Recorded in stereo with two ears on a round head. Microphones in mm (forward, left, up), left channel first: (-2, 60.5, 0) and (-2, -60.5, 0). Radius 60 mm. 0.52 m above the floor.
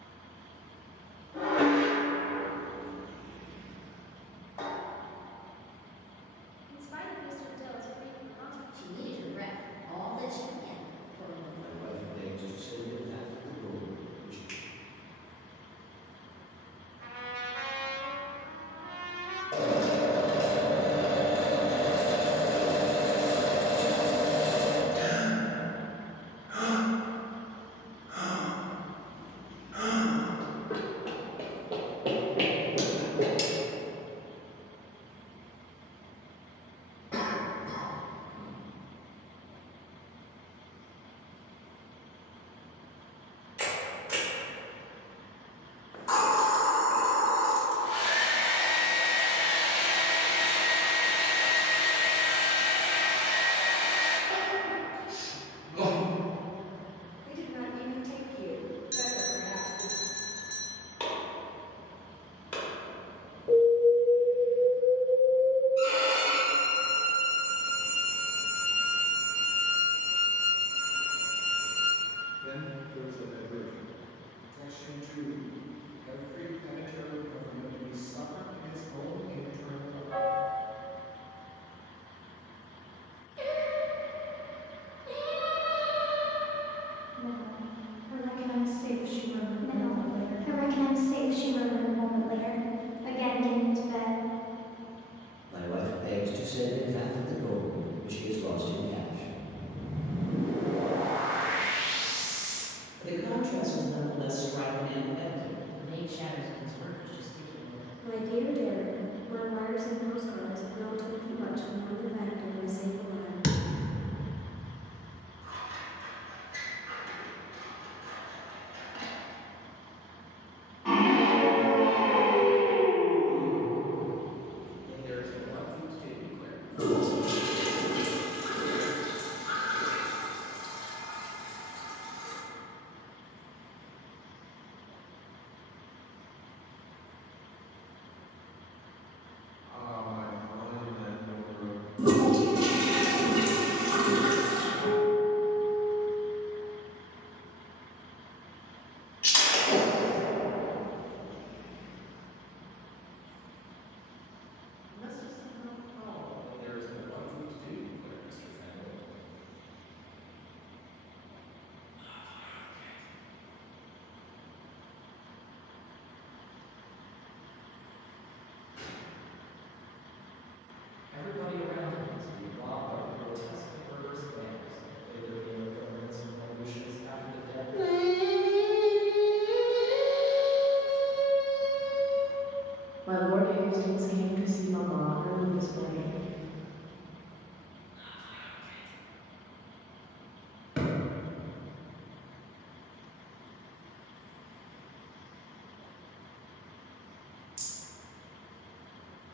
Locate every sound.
1.3 s dishes clattering: 20° left (ahead or behind), 1.2 m
6.7 s a woman speaking: 25° left (ahead or behind), 0.6 m
8.7 s a woman speaking: 25° right (ahead or behind), 0.7 m
11.6 s a man speaking: 5° right (ahead or behind), 1.0 m
14.5 s a finger snap: 5° right (ahead or behind), 1.4 m
17.0 s a trumpet: 80° right, 0.6 m
19.5 s a drill: 20° left (ahead or behind), 0.7 m
24.9 s a gasp: 15° right (ahead or behind), 1.3 m
30.4 s running footsteps: 30° left (ahead or behind), 0.8 m; by 33.3 s 65° right (ahead or behind), 1.7 m
33.4 s a snare drum: 50° left (ahead or behind), 0.8 m
37.1 s a cough: 15° left (ahead or behind), 1.5 m
43.6 s a camera shutter: 15° right (ahead or behind), 1.4 m
45.9 s a hiss: 25° left (ahead or behind), 0.8 m
47.7 s a hair dryer: 45° left (ahead or behind), 0.6 m
54.3 s crying: 65° right (ahead or behind), 1.5 m
57.2 s a woman speaking: 10° left (ahead or behind), 1.4 m
58.9 s a bell: 20° right (ahead or behind), 0.5 m
61.0 s chopping: 15° left (ahead or behind), 0.9 m
63.5 s an alarm: 20° right (ahead or behind), 1.3 m
65.8 s a violin: 35° right (ahead or behind), 1.3 m
72.4 s a man speaking: 40° left (ahead or behind), 0.9 m
74.5 s a man speaking: 50° right (ahead or behind), 1.9 m
80.1 s a piano: 5° right (ahead or behind), 1.2 m
83.4 s singing: 5° left (ahead or behind), 1.4 m
87.2 s a woman speaking: 15° right (ahead or behind), 0.8 m
89.6 s a woman speaking: 25° left (ahead or behind), 0.7 m
95.5 s a man speaking: 20° right (ahead or behind), 0.7 m
99.1 s a whoosh: 45° right (ahead or behind), 1.8 m
103.0 s a woman speaking: 50° right (ahead or behind), 1.8 m
105.8 s a man speaking: 45° right (ahead or behind), 1.9 m
108.0 s a woman speaking: centre (ahead or behind), 0.8 m
113.4 s a thud: 60° left (ahead or behind), 0.6 m
115.4 s scissors: 20° right (ahead or behind), 0.9 m
120.8 s a scream: centre (ahead or behind), 1.0 m
124.9 s a man speaking: 10° left (ahead or behind), 0.9 m
126.7 s a toilet flushing: 35° left (ahead or behind), 0.8 m
139.7 s a man speaking: 35° right (ahead or behind), 1.1 m
142.0 s a toilet flushing: 30° right (ahead or behind), 0.6 m
144.8 s a guitar: 45° right (ahead or behind), 1.7 m
149.2 s breaking glass: 15° left (ahead or behind), 0.8 m
154.9 s a woman speaking: 5° left (ahead or behind), 0.9 m
156.4 s a man speaking: 35° right (ahead or behind), 1.8 m
162.0 s whispering: 10° left (ahead or behind), 1.2 m
168.8 s a gunshot: 15° left (ahead or behind), 1.4 m
171.1 s a man speaking: 50° right (ahead or behind), 1.9 m
177.7 s singing: 70° left (ahead or behind), 0.5 m
183.1 s a woman speaking: 15° right (ahead or behind), 0.7 m
187.9 s whispering: 20° right (ahead or behind), 0.7 m
190.8 s a thud: 5° right (ahead or behind), 1.2 m
197.6 s a rattle: 60° right (ahead or behind), 2.0 m